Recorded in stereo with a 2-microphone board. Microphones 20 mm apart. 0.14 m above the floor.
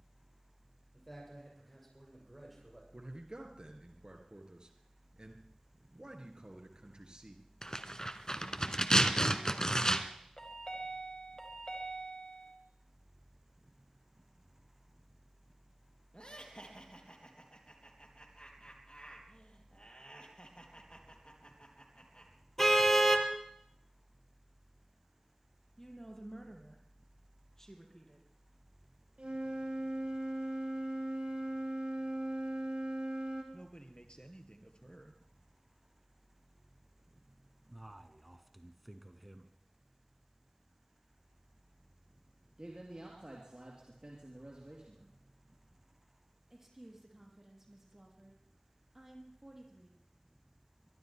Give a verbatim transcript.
In fact, I had perhaps borne him a grudge for what... What have you got then? Inquired Porthos. And why do you call it a country seat? You know the murderer, she repeated. Nobody makes anything of her. I often think of him. Gave them the outside slabs to fence in the reservation room. Excuse the confidence, Missus Lawford. I'm forty-three.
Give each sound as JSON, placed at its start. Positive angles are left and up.
{"t": 0.9, "sound": "a man speaking", "side_deg": 10, "distance_m": 6.5}
{"t": 2.9, "sound": "a man speaking", "side_deg": -40, "distance_m": 2.0}
{"t": 7.6, "sound": "tearing paper", "side_deg": 35, "distance_m": 1.0}
{"t": 10.4, "sound": "a chime", "side_deg": 40, "distance_m": 2.0}
{"t": 16.1, "sound": "laughter", "side_deg": 55, "distance_m": 4.0}
{"t": 22.6, "sound": "a car horn", "side_deg": 15, "distance_m": 2.0}
{"t": 25.8, "sound": "a woman speaking", "side_deg": 25, "distance_m": 3.5}
{"t": 29.2, "sound": "a flute", "side_deg": -65, "distance_m": 4.0}
{"t": 33.5, "sound": "a man speaking", "side_deg": 55, "distance_m": 2.5}
{"t": 37.7, "sound": "a man speaking", "side_deg": 0, "distance_m": 1.3}
{"t": 42.6, "sound": "a man speaking", "side_deg": -45, "distance_m": 3.0}
{"t": 46.5, "sound": "a woman speaking", "side_deg": -15, "distance_m": 4.5}